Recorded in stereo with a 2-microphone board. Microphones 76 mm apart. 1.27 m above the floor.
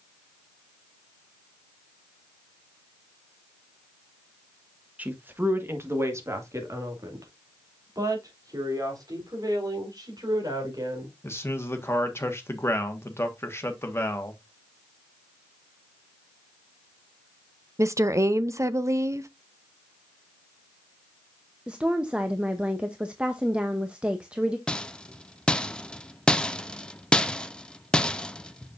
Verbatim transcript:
She threw it into the wastebasket unopened. But, curiosity prevailing, she drew it out again. As soon as the card touched the ground, the doctor shut the valve. Mister Ames, I believe? The storm side of my blankets was fastened down with stakes to reduce...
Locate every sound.
5.0 s a woman speaking: 15° right (ahead or behind), 1.3 m; by 11.1 s 55° right (ahead or behind), 5 m
11.2 s a man speaking: 30° left (ahead or behind), 1.5 m
17.8 s a woman speaking: 35° right (ahead or behind), 0.6 m
21.7 s a woman speaking: 10° right (ahead or behind), 0.8 m
24.7 s a rattle: 10° left (ahead or behind), 0.6 m